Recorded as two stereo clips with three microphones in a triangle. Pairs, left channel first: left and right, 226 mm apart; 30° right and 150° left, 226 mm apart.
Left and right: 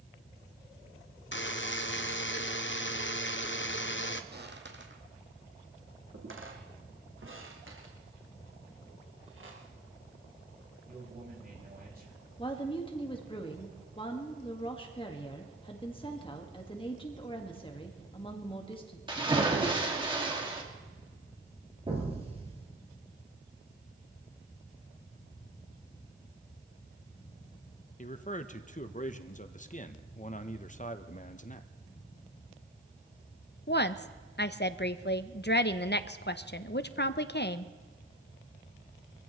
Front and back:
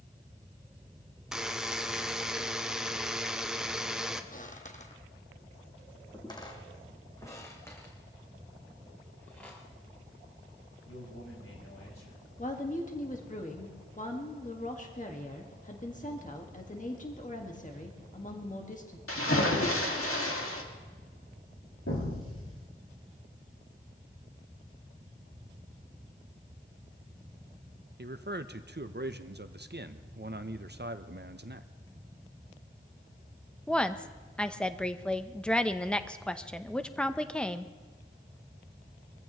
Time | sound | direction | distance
1.3 | a buzzer | 65° left | 0.7 m
4.3 | footsteps | 70° right | 1.6 m
10.8 | a man speaking | 40° right | 5.5 m
12.4 | a woman speaking | 25° left | 1.6 m
19.1 | a splash | 20° right | 2 m
21.9 | an explosion | 25° right | 3 m
28.0 | a man speaking | 135° left | 0.7 m
33.7 | a woman speaking | 55° left | 0.6 m